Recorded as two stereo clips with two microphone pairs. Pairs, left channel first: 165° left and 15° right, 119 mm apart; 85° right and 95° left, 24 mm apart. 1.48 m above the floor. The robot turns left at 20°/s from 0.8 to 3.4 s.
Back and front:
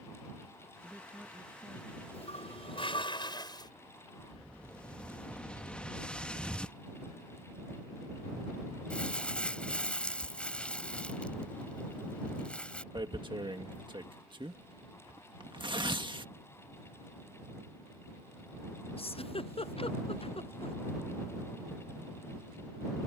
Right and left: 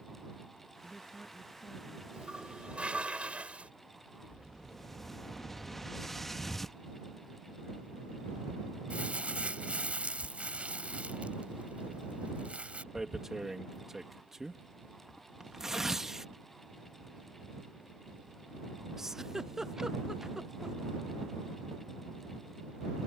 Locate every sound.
0.8 s a woman speaking: 90° right; by 2.0 s 110° right
2.1 s a toilet flushing: 140° left; by 3.7 s 115° left
4.3 s an explosion: 135° right
8.9 s crumpling: 85° left
12.9 s tearing paper: 35° left
19.0 s a giggle: 165° left